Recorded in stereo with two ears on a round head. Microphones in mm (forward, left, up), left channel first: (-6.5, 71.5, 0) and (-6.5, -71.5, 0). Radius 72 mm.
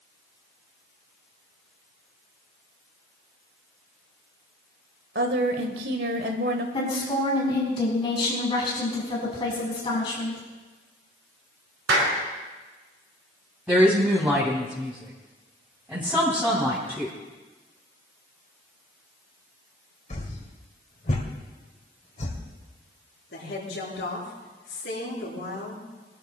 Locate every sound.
5.2 s a woman speaking: 70° right (ahead or behind), 2 m
6.7 s a woman speaking: 30° left (ahead or behind), 5 m
11.9 s a clap: 80° right, 5 m
13.7 s a woman speaking: 10° right (ahead or behind), 3 m
20.1 s a whoosh: 50° left (ahead or behind), 2.5 m
23.3 s a woman speaking: 70° left (ahead or behind), 7 m